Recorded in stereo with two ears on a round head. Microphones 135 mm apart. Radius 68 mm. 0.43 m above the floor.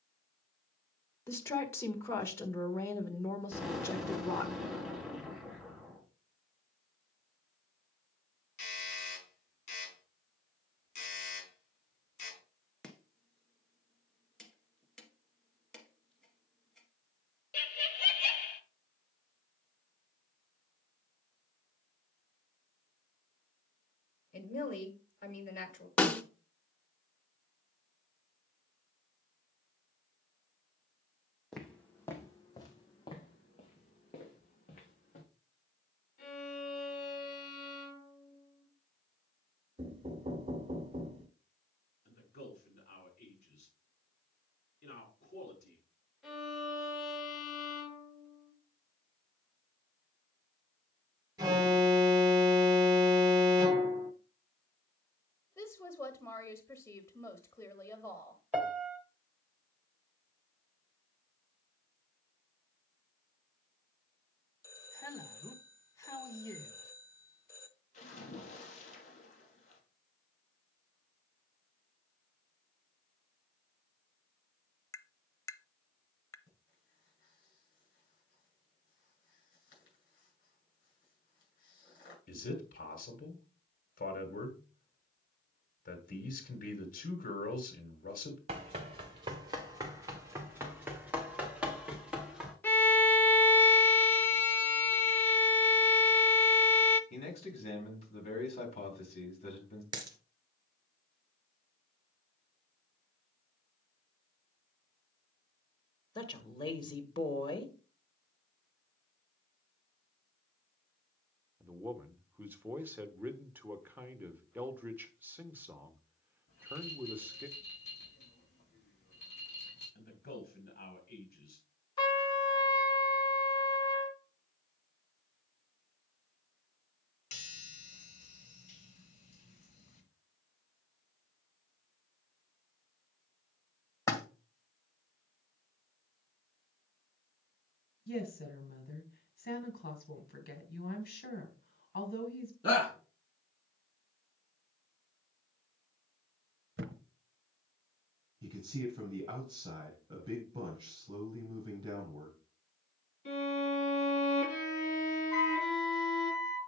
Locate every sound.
1.3 s a woman speaking: 15° left (ahead or behind), 1.5 m
3.5 s an explosion: centre (ahead or behind), 3.5 m
8.6 s a doorbell: 55° left (ahead or behind), 4.5 m
12.8 s chopping: 5° left (ahead or behind), 1.7 m
17.5 s laughter: 60° left (ahead or behind), 1.7 m
24.3 s a woman speaking: 55° left (ahead or behind), 2.5 m
26.0 s a snare drum: 10° left (ahead or behind), 0.8 m
31.5 s footsteps: centre (ahead or behind), 1.4 m; by 35.2 s 50° left (ahead or behind), 3.5 m
36.2 s a violin: 55° left (ahead or behind), 4 m
39.8 s knocking: 35° right (ahead or behind), 1.1 m
42.0 s a man speaking: 50° left (ahead or behind), 4.5 m
46.2 s a violin: centre (ahead or behind), 2.5 m
51.4 s an alarm: 25° right (ahead or behind), 1.1 m
55.6 s a woman speaking: 15° left (ahead or behind), 1.1 m
58.5 s a piano: 10° right (ahead or behind), 1.5 m
64.6 s a man speaking: 20° left (ahead or behind), 0.9 m
67.9 s a splash: 50° left (ahead or behind), 2.5 m
74.9 s tapping: 20° left (ahead or behind), 0.6 m
76.5 s breathing: 60° left (ahead or behind), 6.5 m
82.3 s a man speaking: 60° left (ahead or behind), 2 m
88.5 s running footsteps: 45° right (ahead or behind), 1.7 m; by 92.5 s 5° right (ahead or behind), 3.5 m
92.6 s a violin: 15° left (ahead or behind), 0.6 m
97.1 s a man speaking: 45° left (ahead or behind), 4 m
99.9 s a dropped coin: 30° right (ahead or behind), 2 m
106.2 s a woman speaking: 30° left (ahead or behind), 1.3 m
111.6 s a man speaking: 15° right (ahead or behind), 1.0 m
116.5 s a rattle: 50° left (ahead or behind), 5 m
120.0 s a man speaking: 65° left (ahead or behind), 3 m
122.0 s a trumpet: 30° left (ahead or behind), 2.0 m
127.3 s a chime: 45° left (ahead or behind), 2 m
134.1 s a splash: 20° left (ahead or behind), 1.7 m
138.1 s a woman speaking: 70° left (ahead or behind), 3 m
142.6 s a shout: 35° left (ahead or behind), 4.5 m
146.8 s a thud: 80° right, 0.9 m
148.4 s a man speaking: 35° right (ahead or behind), 2.5 m
153.2 s a violin: 50° left (ahead or behind), 6.5 m
155.3 s a flute: 25° left (ahead or behind), 3.5 m